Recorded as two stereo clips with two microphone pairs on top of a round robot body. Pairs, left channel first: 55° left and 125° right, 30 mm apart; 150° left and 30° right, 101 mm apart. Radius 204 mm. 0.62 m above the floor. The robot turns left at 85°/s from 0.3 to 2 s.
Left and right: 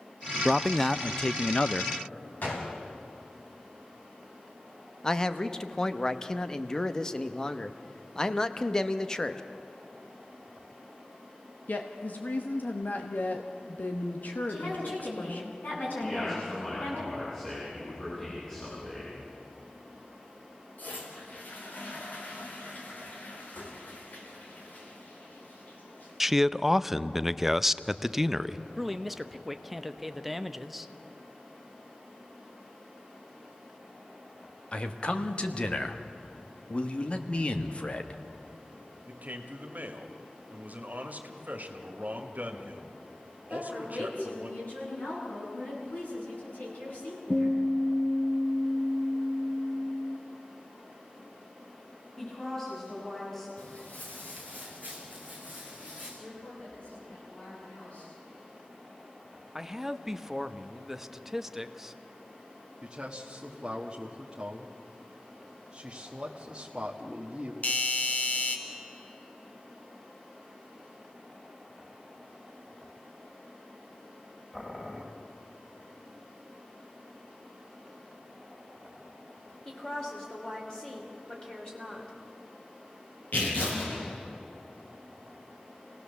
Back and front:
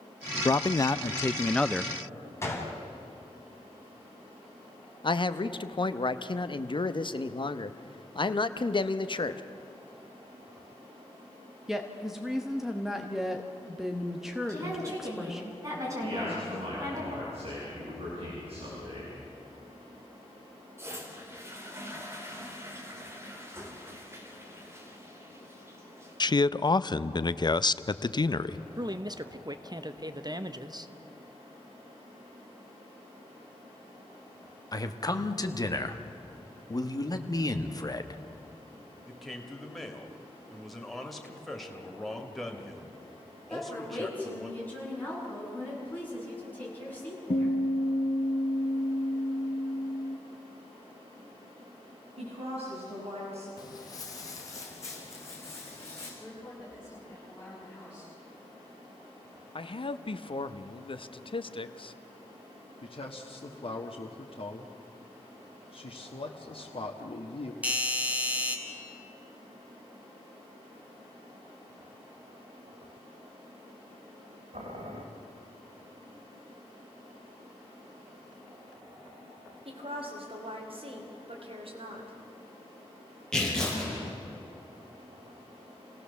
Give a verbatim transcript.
Dropping that and taking another. I have reached a point where I cannot endure this any longer. I am not condemning the church. Yet his reasons have not yet been matured into expression. That much I know. Yeah, for my part, say you repeat someday. She had often been a guest at the deanery. Surely Mister Pickwick can't have paid the damages. I have come to dinner. Will you let me in, Fred? It came through the mail. It was an honest confession of a wrong done him. Also a check for one. You join an alcohol when it pleases you to take your seat there. He crosses the lines. I have before me the statistics. She tests the flowers with her tongue. She selects a spot that will yield. He crosses the wide sea, but cares not.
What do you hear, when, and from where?
0.5 s a man speaking: 175° left, 0.7 m; by 1.9 s 45° left, 0.7 m
2.4 s a gunshot: 85° left, 3 m
5.0 s a man speaking: 125° left, 1.1 m
11.7 s a woman speaking: 55° left, 1.5 m
14.5 s a woman speaking: 30° left, 7 m
16.0 s a man speaking: straight ahead, 7 m
20.8 s a toilet flushing: 35° left, 3.5 m
26.2 s a man speaking: 165° left, 0.7 m
28.8 s a man speaking: 45° right, 1.2 m
34.7 s a man speaking: 105° left, 1.6 m
39.1 s a man speaking: 120° right, 2 m
43.5 s a woman speaking: 80° left, 8 m
47.3 s a guitar: 110° left, 2.0 m
52.2 s a woman speaking: 20° right, 6.5 m
53.6 s footsteps: 100° left, 2.0 m; by 56.1 s 85° left, 5 m
56.2 s a woman speaking: 85° left, 9.5 m
59.5 s a man speaking: 165° left, 1.1 m
62.8 s a man speaking: straight behind, 1.4 m
67.6 s a doorbell: 40° left, 2.5 m
74.5 s boiling: 25° right, 2.5 m
79.7 s a woman speaking: 5° right, 3 m
83.3 s tearing paper: 65° left, 8.5 m